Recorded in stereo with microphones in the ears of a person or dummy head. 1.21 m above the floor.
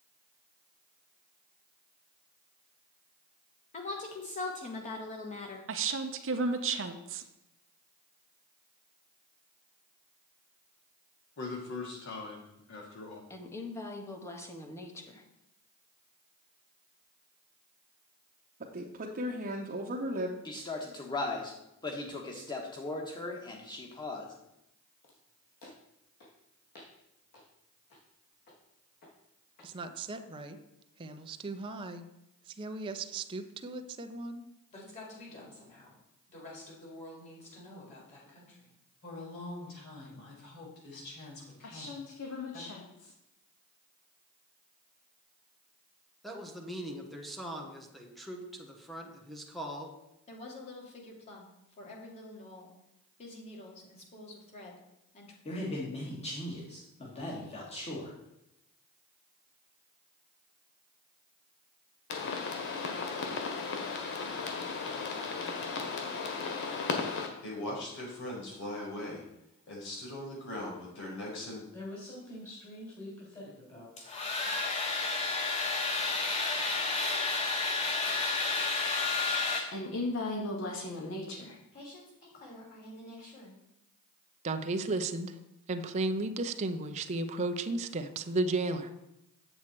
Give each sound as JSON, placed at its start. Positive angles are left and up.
{"t": 3.7, "sound": "a woman speaking", "side_deg": 45, "distance_m": 1.6}
{"t": 5.7, "sound": "a woman speaking", "side_deg": -65, "distance_m": 0.6}
{"t": 11.4, "sound": "a man speaking", "side_deg": 70, "distance_m": 2.5}
{"t": 13.3, "sound": "a woman speaking", "side_deg": 10, "distance_m": 1.2}
{"t": 18.6, "sound": "a woman speaking", "side_deg": -40, "distance_m": 0.7}
{"t": 20.4, "sound": "a man speaking", "side_deg": 25, "distance_m": 1.7}
{"t": 25.0, "sound": "footsteps", "side_deg": 45, "distance_m": 2.5}
{"t": 29.6, "sound": "a woman speaking", "side_deg": -30, "distance_m": 0.8}
{"t": 34.7, "sound": "a woman speaking", "side_deg": 35, "distance_m": 4.0}
{"t": 39.0, "sound": "a woman speaking", "side_deg": 55, "distance_m": 4.5}
{"t": 41.6, "sound": "a woman speaking", "side_deg": 75, "distance_m": 1.6}
{"t": 46.2, "sound": "a man speaking", "side_deg": -5, "distance_m": 1.1}
{"t": 50.3, "sound": "a woman speaking", "side_deg": 35, "distance_m": 2.5}
{"t": 55.5, "sound": "a man speaking", "side_deg": 40, "distance_m": 2.0}
{"t": 62.1, "sound": "a pop", "side_deg": 60, "distance_m": 1.4}
{"t": 67.4, "sound": "a man speaking", "side_deg": 65, "distance_m": 5.0}
{"t": 71.7, "sound": "a woman speaking", "side_deg": 20, "distance_m": 3.5}
{"t": 74.0, "sound": "a hair dryer", "side_deg": 45, "distance_m": 1.2}
{"t": 79.7, "sound": "a woman speaking", "side_deg": 75, "distance_m": 1.8}
{"t": 81.7, "sound": "a woman speaking", "side_deg": 55, "distance_m": 3.5}
{"t": 84.5, "sound": "a woman speaking", "side_deg": -40, "distance_m": 0.8}